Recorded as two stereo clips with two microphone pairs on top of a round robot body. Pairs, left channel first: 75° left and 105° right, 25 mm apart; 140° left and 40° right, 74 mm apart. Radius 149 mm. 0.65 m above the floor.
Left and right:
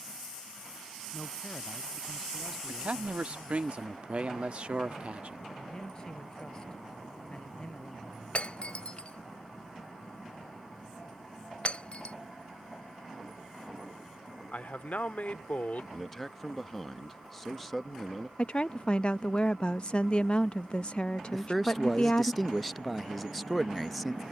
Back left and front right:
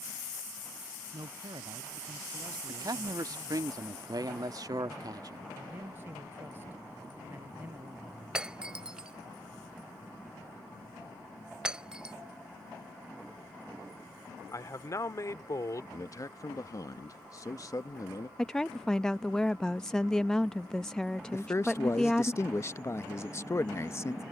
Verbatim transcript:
No paradise becomes celestial. The cat never springs on her prey unless sure of catching. Him she would trust, and him alone. I have now made bold. An attack from behind, so sudden and un- I tried to find out the whereabouts and the amount of this heritage. The first but was the ad- distinguished by his extraordinary synth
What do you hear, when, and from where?
1.1 s a man speaking: 15° right
2.7 s a man speaking: 70° right
5.5 s a man speaking: 20° left
8.3 s breaking glass: 35° left
14.5 s a man speaking: 90° left
15.9 s a man speaking: 160° left
18.4 s a woman speaking: 55° left
21.3 s a man speaking: 170° left